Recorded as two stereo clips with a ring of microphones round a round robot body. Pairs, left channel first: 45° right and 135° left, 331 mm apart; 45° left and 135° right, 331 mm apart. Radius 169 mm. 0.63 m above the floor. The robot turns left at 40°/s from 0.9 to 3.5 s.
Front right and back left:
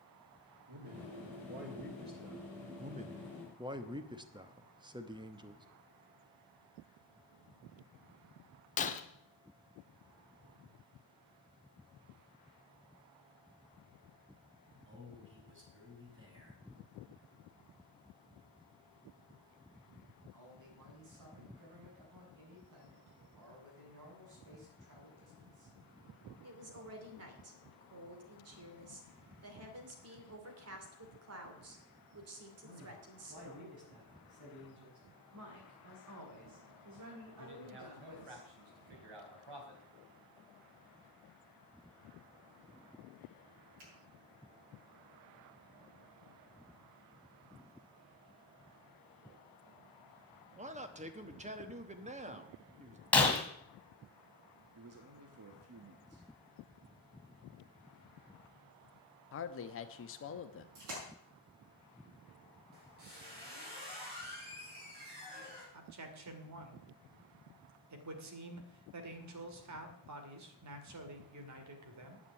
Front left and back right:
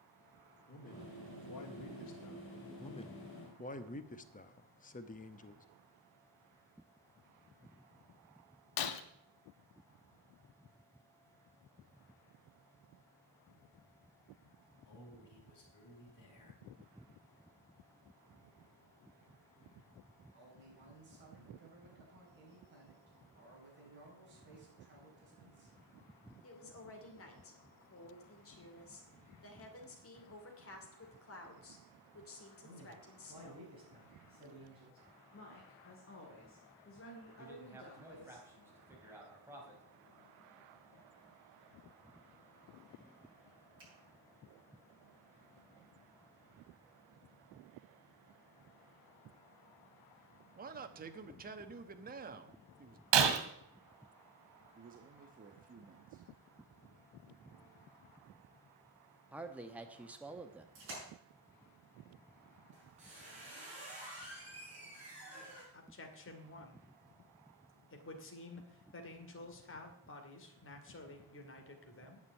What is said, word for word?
Woman, why weepest thou? Woman, why weepest thou? Said the angels. Oh, he was early there. Only one sun occurring upon any planet, or within normal space of travel distance. It was already night, cold and cheerless, the heavens being overcast with clouds, which seemed to threaten snow. Why weepest thou? Said the angels. Mike, as always, was running out of the We didn't have too many fractions to figure out our profit. Why not take him to Chattanooga now? He was, he was only for a few months. Hardly had she swallowed them. Objection one. It would seem that angels have bodies naturally united to them,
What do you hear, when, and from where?
0.7 s a man speaking: 105° left, 2.5 m; by 2.6 s 40° left, 2.5 m
2.8 s a man speaking: 105° left, 0.8 m; by 5.7 s 75° left, 0.8 m
8.8 s breaking glass: 25° left, 1.0 m
14.8 s a man speaking: 80° left, 4.5 m
20.3 s a man speaking: 165° left, 6.5 m
26.4 s a woman speaking: 90° left, 3 m
32.6 s a man speaking: 150° left, 6.5 m
35.3 s a woman speaking: 100° left, 2.5 m
37.4 s a man speaking: 140° left, 3.5 m
43.8 s a finger snap: 150° left, 7.5 m
50.6 s a man speaking: 175° right, 1.1 m
53.1 s breaking glass: 130° right, 2 m
54.7 s a man speaking: 165° left, 1.0 m
59.3 s a man speaking: 50° right, 0.9 m
60.8 s a splash: 170° left, 6.5 m
62.7 s a squeak: 155° left, 7 m
65.7 s a man speaking: 100° left, 2 m